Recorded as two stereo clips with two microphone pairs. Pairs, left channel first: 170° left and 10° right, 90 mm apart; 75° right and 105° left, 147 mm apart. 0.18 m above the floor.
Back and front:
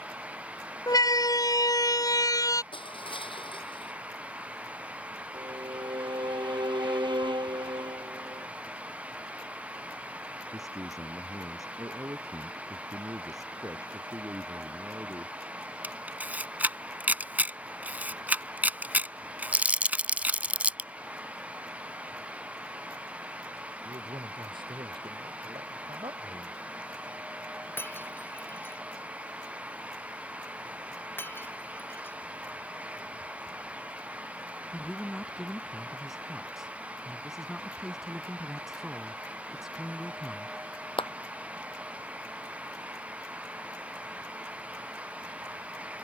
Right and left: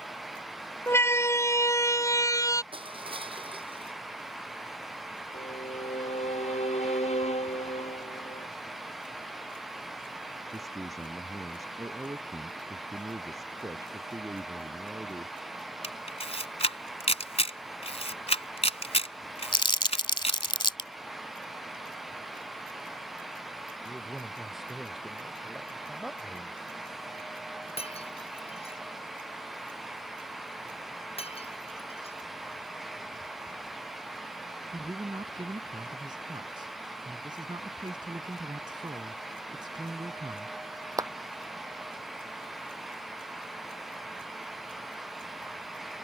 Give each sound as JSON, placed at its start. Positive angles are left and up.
{"t": 0.9, "sound": "a siren", "azimuth_deg": -150}
{"t": 2.7, "sound": "crushing", "azimuth_deg": 155}
{"t": 5.3, "sound": "a violin", "azimuth_deg": -35}
{"t": 10.5, "sound": "a man speaking", "azimuth_deg": 40}
{"t": 15.8, "sound": "a camera shutter", "azimuth_deg": -70}
{"t": 19.5, "sound": "crumpling", "azimuth_deg": -70}
{"t": 23.9, "sound": "a man speaking", "azimuth_deg": 15}
{"t": 27.8, "sound": "breaking glass", "azimuth_deg": -125}
{"t": 34.7, "sound": "a man speaking", "azimuth_deg": 75}
{"t": 41.0, "sound": "a clap", "azimuth_deg": 170}